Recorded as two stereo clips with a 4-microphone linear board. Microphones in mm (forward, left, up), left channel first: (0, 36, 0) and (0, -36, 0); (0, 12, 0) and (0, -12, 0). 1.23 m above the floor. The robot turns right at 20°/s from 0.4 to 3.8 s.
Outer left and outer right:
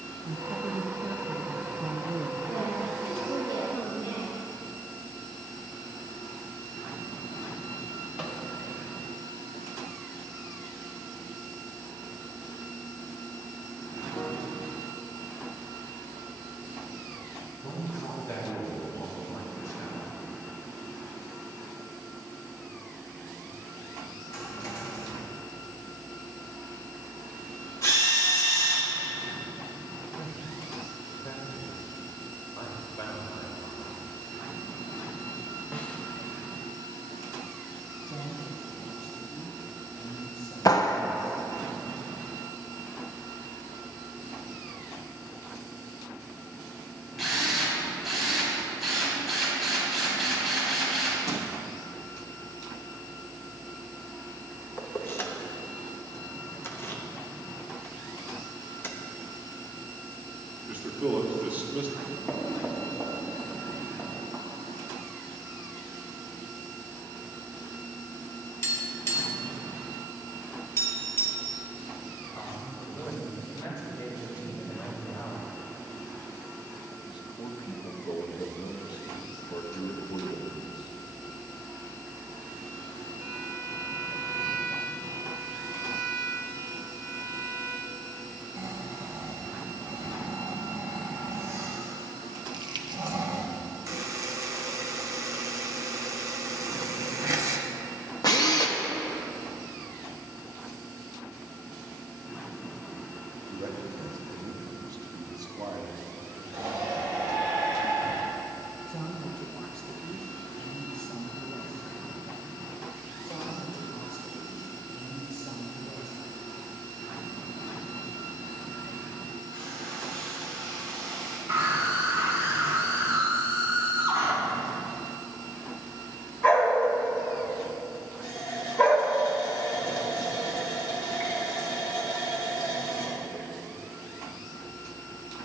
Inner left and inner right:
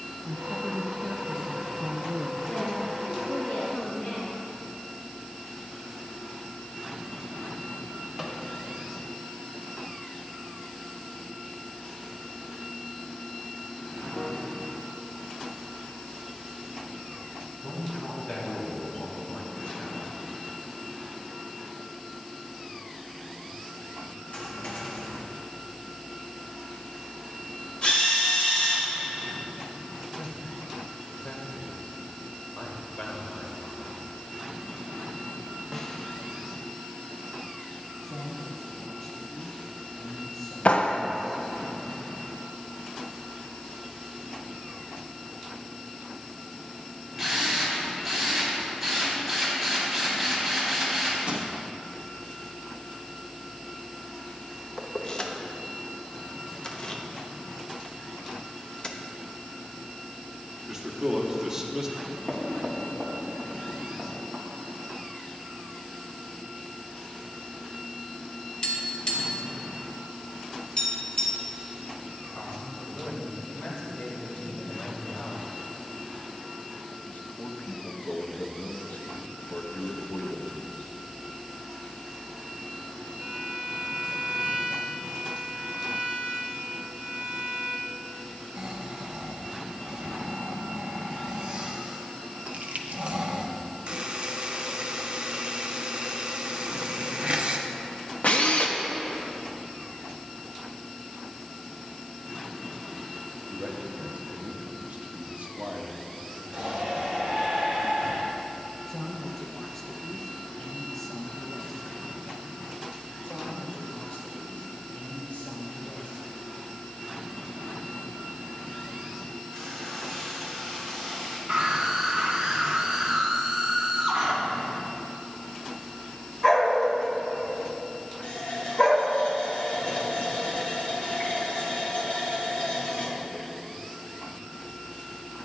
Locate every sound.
0.2 s a woman speaking: 55° right, 0.7 m; by 2.4 s 15° right, 0.7 m
2.5 s a woman speaking: 85° left, 3.5 m; by 4.4 s 60° left (ahead or behind), 3.5 m
8.2 s a microwave: 5° right (ahead or behind), 1.1 m
14.2 s a piano: 30° left (ahead or behind), 0.9 m
17.6 s a man speaking: 50° left (ahead or behind), 3.5 m
24.3 s a dropped coin: 60° left (ahead or behind), 2.5 m
27.8 s a drill: 45° left (ahead or behind), 2.5 m
30.2 s a man speaking: 65° left (ahead or behind), 1.7 m
35.7 s a snare drum: 20° left (ahead or behind), 0.6 m
38.0 s a man speaking: 20° left (ahead or behind), 1.7 m
40.6 s a clap: 55° left (ahead or behind), 0.5 m
47.2 s a drill: centre (ahead or behind), 3 m
51.3 s crushing: 45° right (ahead or behind), 1.3 m
54.8 s keys jangling: 30° left (ahead or behind), 0.8 m
60.7 s a man speaking: 20° right (ahead or behind), 1.0 m
62.0 s knocking: 5° right (ahead or behind), 1.7 m
68.6 s tapping: 35° left (ahead or behind), 1.6 m
72.3 s a man speaking: 55° left (ahead or behind), 2.5 m
77.1 s a man speaking: 70° left (ahead or behind), 1.0 m
83.2 s a violin: 60° right (ahead or behind), 2.5 m
88.6 s snoring: 35° right (ahead or behind), 0.8 m
92.5 s crumpling: 75° right (ahead or behind), 0.6 m
93.9 s a buzzer: 45° right (ahead or behind), 0.7 m
98.2 s a drill: 55° left (ahead or behind), 0.8 m
103.5 s a man speaking: 55° right (ahead or behind), 0.8 m
106.5 s a shout: 45° right (ahead or behind), 2 m
108.9 s a man speaking: 10° left (ahead or behind), 0.7 m
113.2 s a man speaking: 70° left (ahead or behind), 2.5 m
119.5 s frying: 20° left (ahead or behind), 3 m
121.5 s a scream: 35° right (ahead or behind), 2.5 m
126.4 s a dog barking: 20° left (ahead or behind), 1.2 m
128.2 s a running tap: 80° left, 1.9 m